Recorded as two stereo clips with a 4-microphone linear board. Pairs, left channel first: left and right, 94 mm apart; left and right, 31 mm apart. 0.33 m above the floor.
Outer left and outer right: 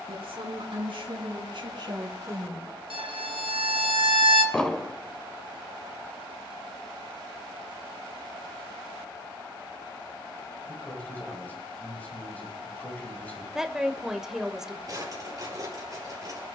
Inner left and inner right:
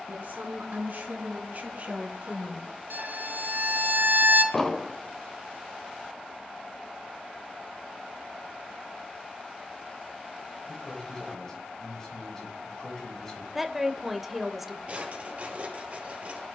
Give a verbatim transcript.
with some unsure churchyard theme. That very point Hale was to...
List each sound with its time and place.
0.1 s a woman speaking: 70° right (ahead or behind), 3.5 m; by 2.8 s 20° right (ahead or behind), 1.3 m
2.9 s a violin: 75° right (ahead or behind), 1.3 m
4.5 s an explosion: 10° left (ahead or behind), 1.3 m
10.7 s a man speaking: 20° left (ahead or behind), 9 m
13.6 s a woman speaking: 5° right (ahead or behind), 0.9 m
14.9 s a drawer: 40° right (ahead or behind), 3 m